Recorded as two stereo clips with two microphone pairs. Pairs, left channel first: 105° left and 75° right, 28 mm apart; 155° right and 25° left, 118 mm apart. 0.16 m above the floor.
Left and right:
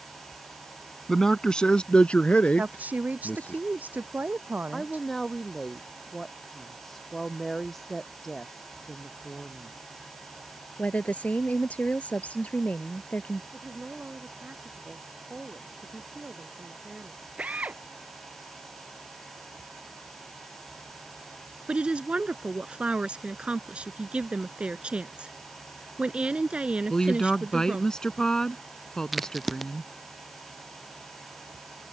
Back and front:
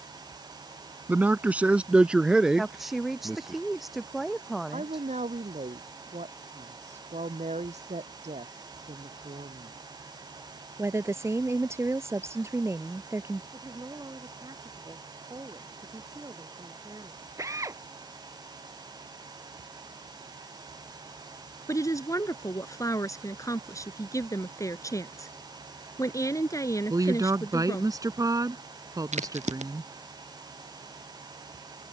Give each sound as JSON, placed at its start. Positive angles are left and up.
{"t": 1.1, "sound": "a man speaking", "azimuth_deg": 60}
{"t": 2.6, "sound": "a woman speaking", "azimuth_deg": -65}
{"t": 4.7, "sound": "a woman speaking", "azimuth_deg": 25}
{"t": 10.8, "sound": "a woman speaking", "azimuth_deg": 90}
{"t": 13.5, "sound": "a woman speaking", "azimuth_deg": -35}
{"t": 17.4, "sound": "a drill", "azimuth_deg": -40}
{"t": 21.7, "sound": "a woman speaking", "azimuth_deg": -105}
{"t": 26.9, "sound": "a woman speaking", "azimuth_deg": 55}
{"t": 29.1, "sound": "a crack", "azimuth_deg": 15}